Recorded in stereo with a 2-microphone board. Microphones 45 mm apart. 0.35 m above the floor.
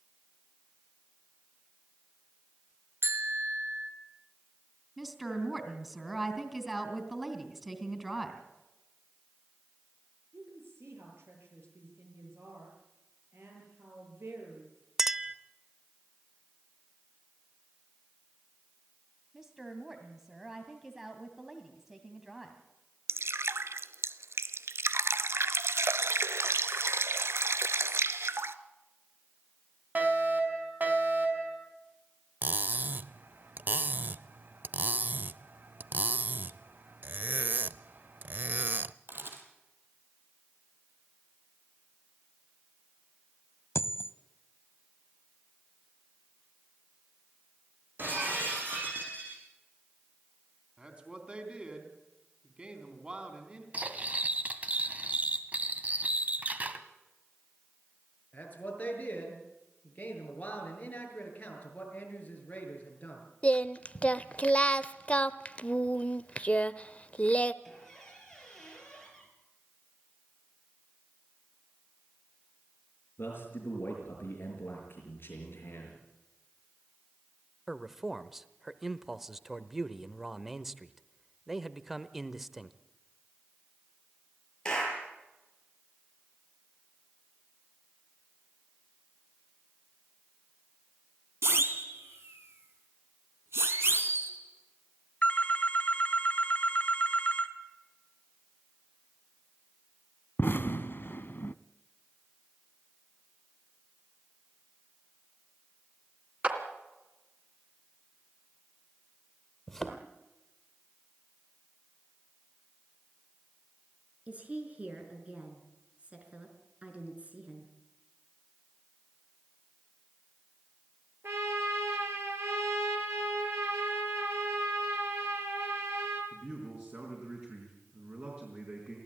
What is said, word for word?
Mister Morton, sir, I think is out with the ladies taking a drive. You can see how treacherous these Indians are, and how very... Mister Morton, sir, I think is out with the ladies taking a drive. That's what they did. It gave them wild and in. That's what they did. It gave them a wild and inaccurate account of what Andrews' raiders had done. Sinterklaas kapoentje lek. Thus did the white puppy and black kitten chained hand. Her reforms, her impulses toward beauty in raw Main Street, they had become indistinct. Is he here again? Said Philip. I didn't see him. The bugles sounded the retreat, and reluctantly they gave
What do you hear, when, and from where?
3.0 s a bicycle bell: 60° right (ahead or behind), 3 m
5.0 s a woman speaking: 5° right (ahead or behind), 3 m
10.3 s a woman speaking: 60° right (ahead or behind), 8.5 m
15.0 s a clink: 10° right (ahead or behind), 0.6 m
19.3 s a woman speaking: 10° right (ahead or behind), 1.9 m
23.1 s dripping: 75° right (ahead or behind), 0.8 m
29.9 s a fire alarm: 40° right (ahead or behind), 5 m
32.4 s cutlery clinking: 45° right (ahead or behind), 0.5 m
39.1 s a camera shutter: 55° right (ahead or behind), 4 m
43.8 s a dropped coin: 80° left, 0.6 m
48.0 s breaking glass: 45° right (ahead or behind), 10 m
50.8 s a man speaking: 25° right (ahead or behind), 3.5 m
53.7 s cutlery clinking: 35° right (ahead or behind), 1.6 m
58.3 s a man speaking: 35° left (ahead or behind), 7.5 m
63.4 s singing: 30° left (ahead or behind), 0.6 m
67.6 s a squeak: 15° left (ahead or behind), 5.5 m
73.2 s a man speaking: 55° left (ahead or behind), 5.5 m
77.7 s a man speaking: 5° right (ahead or behind), 0.9 m
84.7 s a clap: 20° left (ahead or behind), 6.5 m
91.4 s a siren: 70° right (ahead or behind), 2.5 m; by 94.3 s 65° right (ahead or behind), 3 m
95.2 s a phone ringing: 35° left (ahead or behind), 1.0 m
100.4 s an explosion: 55° left (ahead or behind), 0.5 m
106.4 s a clap: 30° right (ahead or behind), 2.5 m
109.7 s a thud: 5° left (ahead or behind), 2.5 m
114.3 s a woman speaking: 30° right (ahead or behind), 5 m
121.2 s a trumpet: 70° right (ahead or behind), 4.5 m
126.3 s a man speaking: 40° right (ahead or behind), 4.5 m